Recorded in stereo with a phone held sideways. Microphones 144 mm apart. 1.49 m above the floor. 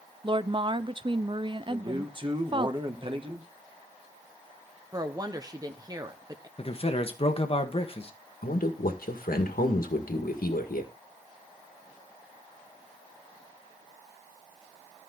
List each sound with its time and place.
0.2 s a woman speaking: 35° right (ahead or behind), 0.5 m
1.7 s a man speaking: 35° right (ahead or behind), 1.4 m
4.9 s a woman speaking: 25° right (ahead or behind), 0.9 m
6.6 s a man speaking: 40° left (ahead or behind), 1.4 m
8.4 s a man speaking: 85° left, 1.8 m